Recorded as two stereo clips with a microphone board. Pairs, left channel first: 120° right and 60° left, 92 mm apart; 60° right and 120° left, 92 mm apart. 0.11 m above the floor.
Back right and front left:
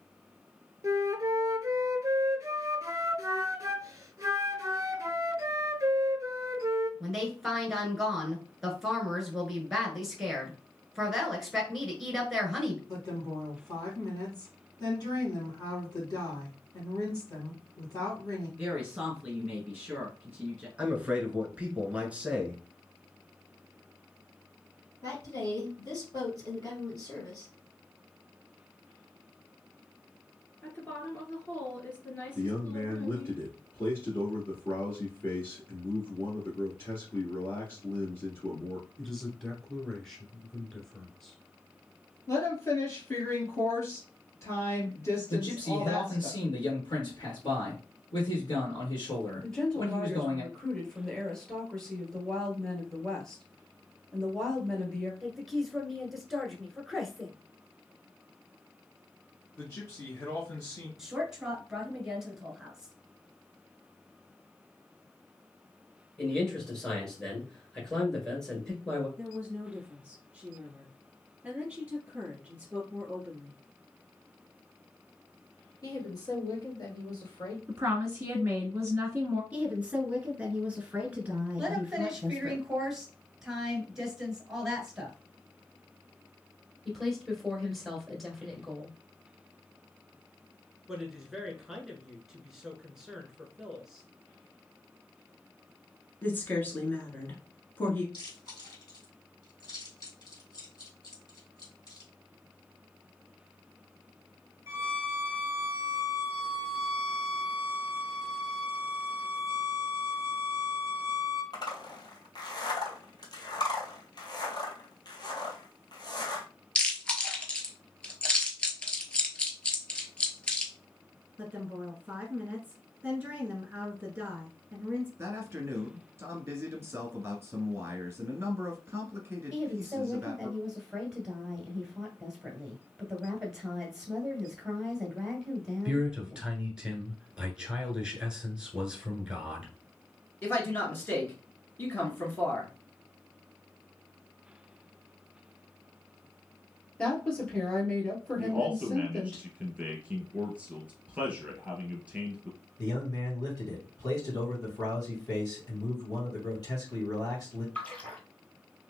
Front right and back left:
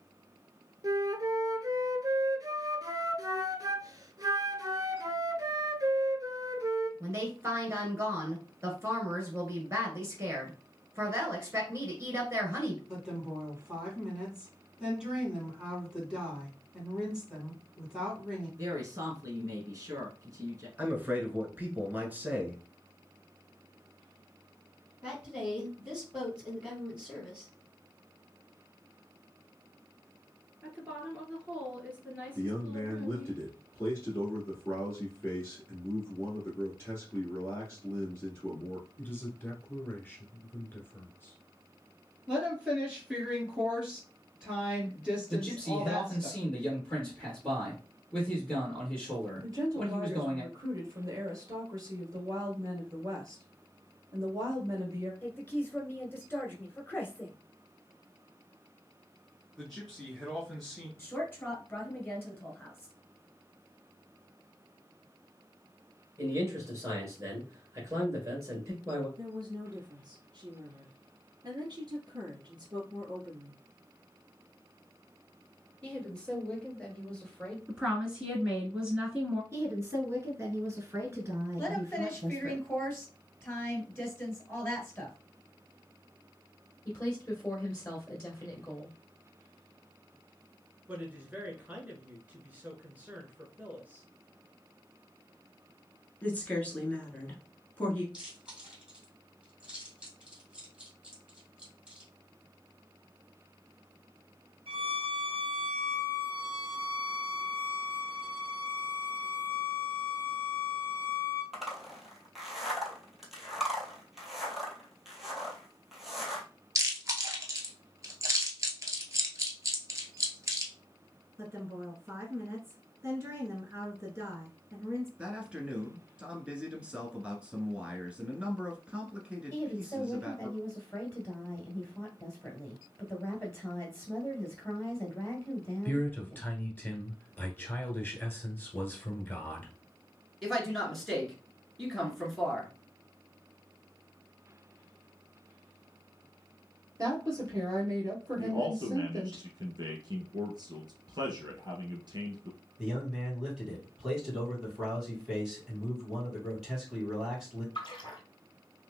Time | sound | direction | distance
0.8 | a flute | 95° left | 0.5 m
7.0 | a woman speaking | 145° left | 1.5 m
12.9 | a woman speaking | 160° right | 2.5 m
18.6 | a woman speaking | 130° left | 2.0 m
20.8 | a man speaking | 105° left | 1.1 m
25.0 | a woman speaking | 165° right | 2.5 m
30.6 | a woman speaking | 175° right | 1.7 m
32.4 | a man speaking | 100° right | 1.6 m
39.0 | a man speaking | 45° right | 1.4 m
42.3 | a woman speaking | 165° right | 2 m
45.3 | a man speaking | 145° right | 2 m
49.4 | a woman speaking | 160° left | 1.7 m
55.2 | a woman speaking | 25° right | 1.2 m
59.6 | a man speaking | 145° right | 1.4 m
61.0 | a woman speaking | 20° right | 1.7 m
66.2 | a man speaking | 160° left | 1.9 m
69.2 | a woman speaking | 130° left | 2 m
75.8 | a woman speaking | 135° right | 2 m
77.7 | a woman speaking | 45° left | 1.3 m
79.5 | a woman speaking | 120° left | 1.8 m
81.6 | a woman speaking | 20° right | 1.5 m
86.8 | a woman speaking | 30° right | 1.5 m
90.9 | a woman speaking | 135° left | 1.2 m
96.2 | a woman speaking | 105° right | 1.2 m
98.1 | chewing | 160° right | 2.5 m
104.7 | a violin | 125° left | 0.9 m
111.5 | a zipper | 150° right | 1.1 m
116.8 | chewing | 165° left | 1.0 m
121.4 | a woman speaking | 105° left | 1.4 m
125.2 | a man speaking | 60° left | 1.2 m
129.5 | a woman speaking | 15° right | 1.4 m
135.8 | a man speaking | 10° right | 1.3 m
140.4 | a man speaking | 150° right | 1.5 m
147.0 | a woman speaking | 165° left | 1.8 m
148.4 | a man speaking | 130° left | 1.6 m
152.8 | a man speaking | 160° right | 2.5 m
157.8 | a splash | 50° right | 1.0 m